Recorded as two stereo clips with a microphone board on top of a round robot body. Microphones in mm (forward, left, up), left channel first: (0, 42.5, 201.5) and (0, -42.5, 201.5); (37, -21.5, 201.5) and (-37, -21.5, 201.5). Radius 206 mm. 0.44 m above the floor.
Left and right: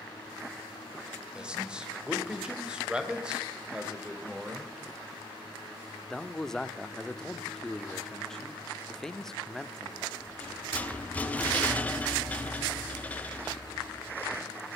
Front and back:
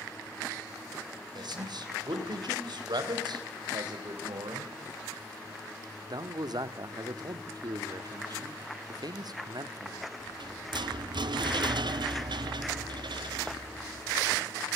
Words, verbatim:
Wood pigeons, rabbits, has a bit more. Dangosata has a own peculiar attention to famous medicine.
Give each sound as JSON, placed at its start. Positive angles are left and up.
{"t": 1.4, "sound": "a man speaking", "azimuth_deg": -170, "distance_m": 4.0}
{"t": 6.1, "sound": "a man speaking", "azimuth_deg": 175, "distance_m": 1.6}
{"t": 10.2, "sound": "a rattle", "azimuth_deg": 165, "distance_m": 0.5}